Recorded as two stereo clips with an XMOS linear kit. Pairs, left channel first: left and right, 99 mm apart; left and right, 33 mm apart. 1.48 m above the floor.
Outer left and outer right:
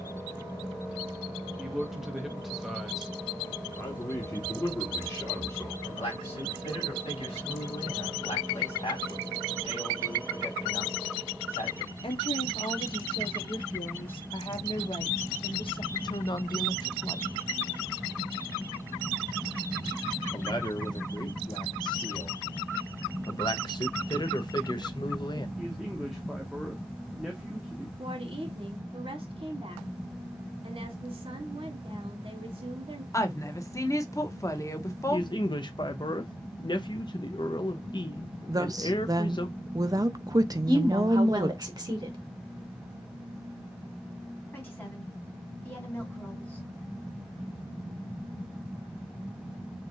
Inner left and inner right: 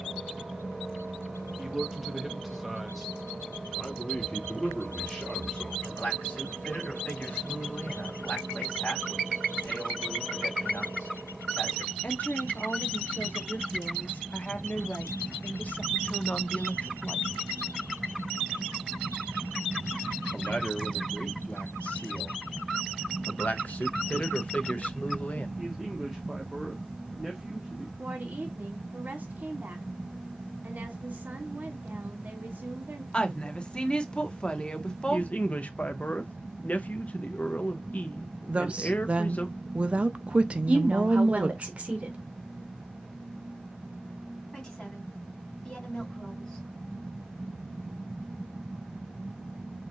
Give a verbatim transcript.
He looked into the hypnotist's eyes. I believe he deliberately shot himself. The black suit fitted or figured smoothly in a black lace hat with pale blue projecting out. Entering all the details of your feelings, I have no right in this second turn on the electric light. A letter with a great black seal. A black suit fitted or figured smoothly. He is English by birth, nephew to the... Toward evening, the rest came back, and as the sun went down, they resumed their... I've never seen his portfolio before. He is English by birth, nephew to the Earl of E. Thus, heir then, of... without quitting you the know how well it succeeded. twenty-seven. Vienna milk rolls.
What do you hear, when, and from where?
1.6 s a man speaking: 5° right (ahead or behind), 1.2 m
3.8 s a man speaking: 30° left (ahead or behind), 1.5 m
5.8 s a man speaking: 65° left (ahead or behind), 3 m
12.0 s a woman speaking: 60° left (ahead or behind), 1.2 m
15.9 s a woman speaking: 45° left (ahead or behind), 0.6 m
20.3 s a man speaking: 50° left (ahead or behind), 1.3 m
23.3 s a man speaking: 45° left (ahead or behind), 0.9 m
25.6 s a man speaking: centre (ahead or behind), 0.9 m
28.0 s a woman speaking: 60° right (ahead or behind), 1.4 m
33.1 s a woman speaking: 30° left (ahead or behind), 0.8 m
35.1 s a man speaking: 50° left (ahead or behind), 0.7 m
38.5 s a woman speaking: 35° right (ahead or behind), 0.6 m
40.7 s a woman speaking: 40° right (ahead or behind), 1.4 m
44.5 s a woman speaking: 20° left (ahead or behind), 3.5 m